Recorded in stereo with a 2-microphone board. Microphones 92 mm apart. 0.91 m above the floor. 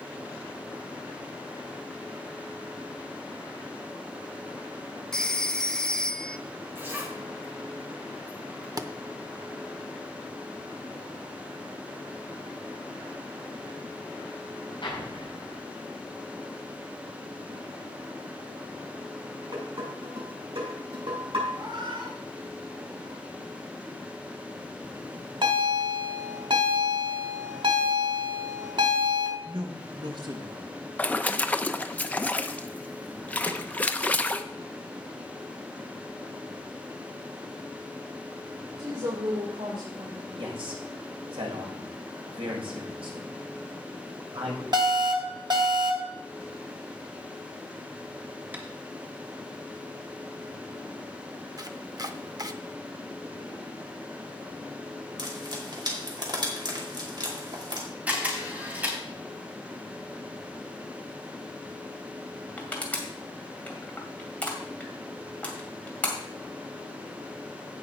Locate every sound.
5.1 s a phone ringing: 5° left (ahead or behind), 0.6 m
6.8 s a zipper: 20° right (ahead or behind), 3.5 m
8.8 s a thud: 40° right (ahead or behind), 0.7 m
14.8 s an explosion: 60° left (ahead or behind), 6 m
19.5 s dishes clattering: 70° right (ahead or behind), 6.5 m
21.5 s a cat meowing: 60° right (ahead or behind), 6.5 m
24.8 s a bell: 60° right (ahead or behind), 3.5 m
29.4 s a woman speaking: 55° right (ahead or behind), 1.5 m
31.0 s a splash: 15° left (ahead or behind), 0.6 m
33.5 s a snare drum: 45° right (ahead or behind), 1.5 m
38.8 s a woman speaking: 75° right (ahead or behind), 2.5 m
40.4 s a man speaking: 80° right, 5 m
44.7 s an alarm: 50° right (ahead or behind), 1.6 m
48.5 s tapping: 25° right (ahead or behind), 1.7 m
51.6 s chopping: 40° right (ahead or behind), 0.6 m
55.2 s frying: 50° right (ahead or behind), 2.5 m
58.1 s a camera shutter: 15° right (ahead or behind), 4 m
62.6 s crushing: 15° left (ahead or behind), 2 m